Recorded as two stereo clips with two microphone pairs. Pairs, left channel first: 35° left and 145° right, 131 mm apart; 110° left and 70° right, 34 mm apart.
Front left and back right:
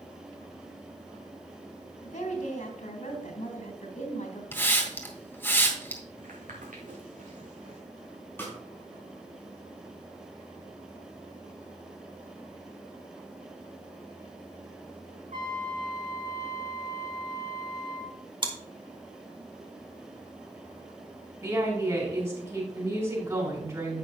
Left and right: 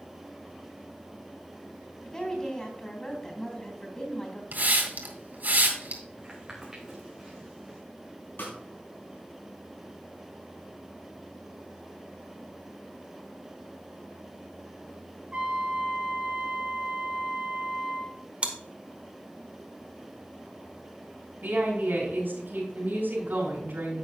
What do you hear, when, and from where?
2.0 s a woman speaking: 40° left, 3.5 m
4.5 s a hiss: 35° right, 2 m
6.2 s footsteps: 135° right, 2.5 m; by 7.8 s 165° right, 4 m
8.4 s a snare drum: 110° left, 3.5 m
15.3 s a trumpet: 130° right, 3.5 m
18.4 s chewing: 110° right, 1.5 m
21.4 s a woman speaking: 80° right, 4 m